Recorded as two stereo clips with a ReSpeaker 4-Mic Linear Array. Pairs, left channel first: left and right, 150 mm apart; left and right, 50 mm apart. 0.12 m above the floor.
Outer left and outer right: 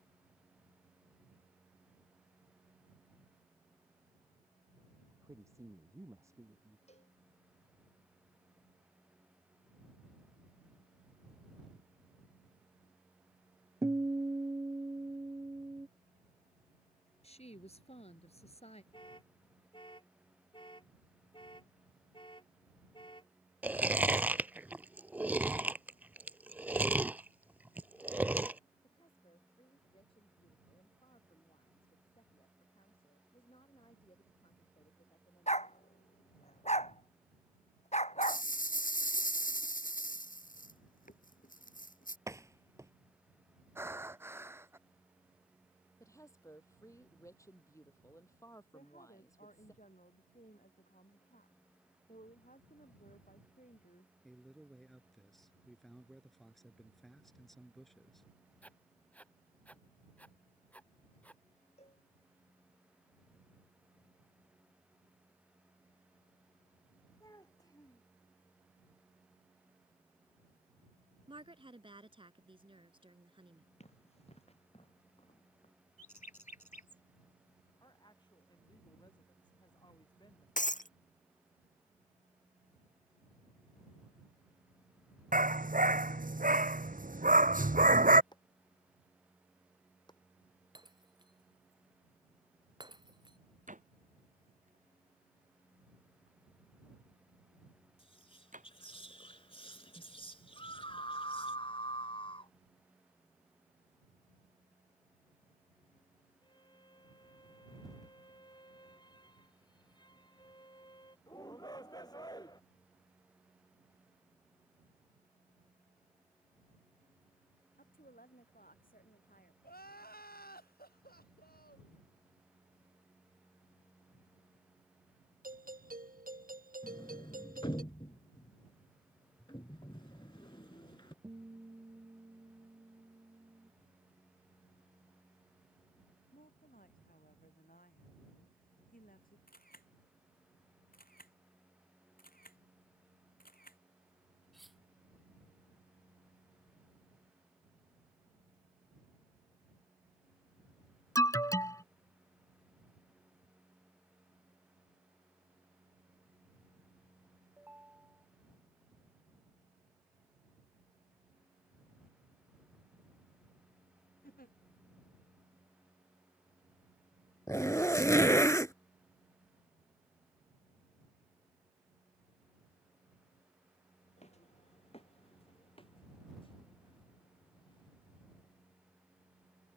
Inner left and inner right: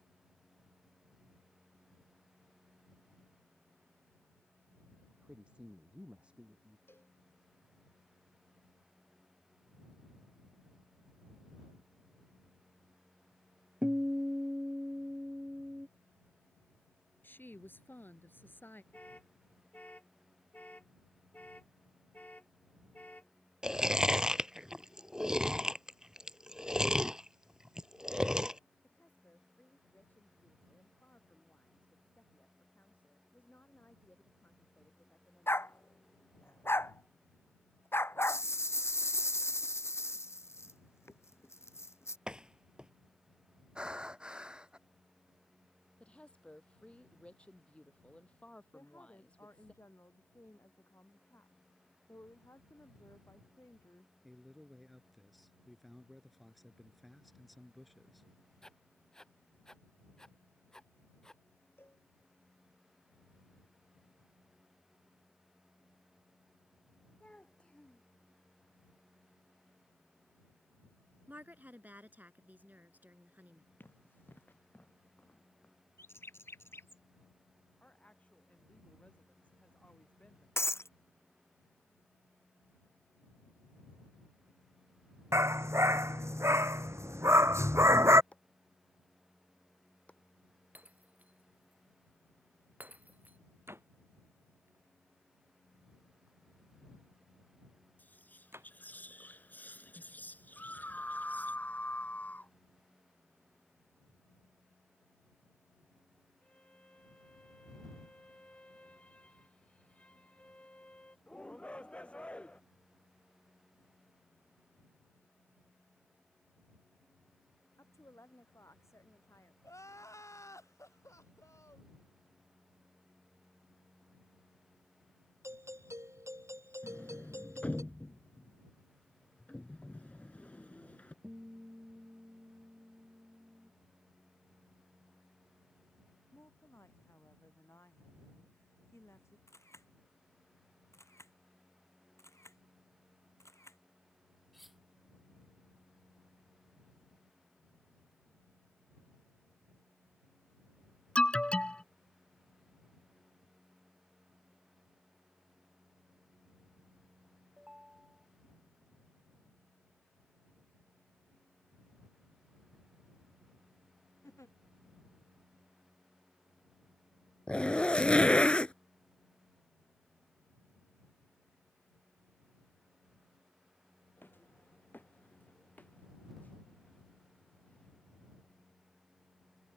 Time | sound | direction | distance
5.1 | a woman speaking | 20° right (ahead or behind) | ?
6.9 | a cowbell | 45° left (ahead or behind) | ?
13.8 | a guitar | 20° right (ahead or behind) | ?
17.2 | a woman speaking | 45° left (ahead or behind) | ?
18.9 | an alarm | 35° left (ahead or behind) | ?
23.6 | chewing | 10° right (ahead or behind) | ?
28.8 | a woman speaking | 35° left (ahead or behind) | ?
35.5 | a dog barking | 50° left (ahead or behind) | ?
38.2 | a rattle | 65° left (ahead or behind) | ?
42.3 | a door slam | 20° right (ahead or behind) | ?
43.8 | breathing | 15° right (ahead or behind) | ?
46.0 | a woman speaking | 20° left (ahead or behind) | ?
48.7 | a woman speaking | 60° left (ahead or behind) | ?
54.2 | a man speaking | centre (ahead or behind) | ?
58.6 | writing | 10° left (ahead or behind) | ?
61.8 | a cowbell | 45° left (ahead or behind) | ?
67.2 | a child speaking | 25° left (ahead or behind) | ?
71.3 | a woman speaking | 35° right (ahead or behind) | ?
73.8 | running footsteps | 45° left (ahead or behind) | ?
76.0 | a bird | 60° left (ahead or behind) | ?
77.8 | a woman speaking | 30° left (ahead or behind) | ?
80.6 | breaking glass | 60° left (ahead or behind) | ?
85.3 | a dog barking | 65° right (ahead or behind) | ?
88.3 | chopping | 30° left (ahead or behind) | ?
90.8 | breaking glass | 30° right (ahead or behind) | ?
93.7 | a door slam | 60° right (ahead or behind) | ?
98.0 | whispering | 35° left (ahead or behind) | ?
100.6 | a scream | 35° left (ahead or behind) | ?
106.4 | a violin | 30° left (ahead or behind) | ?
111.3 | a shout | 25° left (ahead or behind) | ?
117.8 | a woman speaking | 70° left (ahead or behind) | ?
119.6 | crying | 90° left | ?
125.4 | a doorbell | 70° right (ahead or behind) | ?
126.8 | a sliding door | 35° left (ahead or behind) | ?
131.2 | a guitar | 25° right (ahead or behind) | ?
136.3 | a woman speaking | 65° left (ahead or behind) | ?
139.5 | a camera shutter | 75° left (ahead or behind) | ?
144.5 | cutlery clinking | centre (ahead or behind) | ?
151.2 | an alarm | 20° left (ahead or behind) | ?
157.6 | a ringtone | 10° right (ahead or behind) | ?
164.2 | a giggle | 75° left (ahead or behind) | ?
167.5 | a zipper | 20° left (ahead or behind) | ?
174.2 | footsteps | 45° left (ahead or behind) | ?